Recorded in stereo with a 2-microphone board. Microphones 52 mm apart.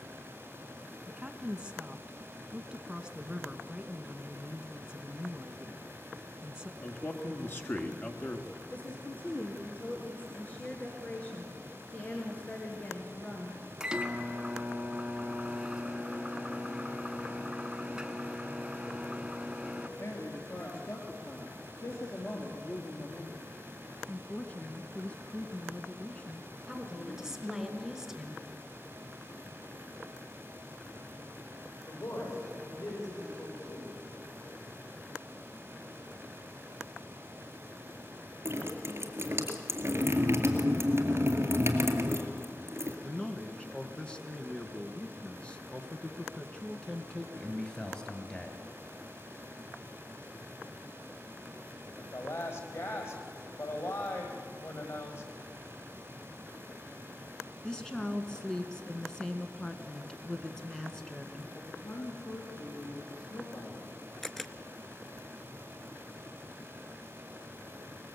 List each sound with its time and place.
1.1 s a woman speaking: 15° right (ahead or behind), 1.1 m
6.8 s a man speaking: 40° left (ahead or behind), 1.8 m
8.7 s a woman speaking: 30° left (ahead or behind), 2 m
13.8 s a microwave: 15° right (ahead or behind), 1.2 m
20.0 s a man speaking: 55° left (ahead or behind), 2.5 m
24.1 s a woman speaking: 25° left (ahead or behind), 1.1 m
26.7 s a woman speaking: 5° right (ahead or behind), 1.8 m
31.9 s a man speaking: 70° left (ahead or behind), 9 m
38.5 s dripping: 50° right (ahead or behind), 2.0 m
43.0 s a man speaking: 20° left (ahead or behind), 1.3 m
47.4 s a man speaking: 25° left (ahead or behind), 2.5 m
52.0 s a woman speaking: 60° left (ahead or behind), 5 m
57.6 s a woman speaking: 10° left (ahead or behind), 1.6 m
61.5 s a man speaking: 75° left (ahead or behind), 5 m
64.2 s a camera shutter: 5° left (ahead or behind), 0.6 m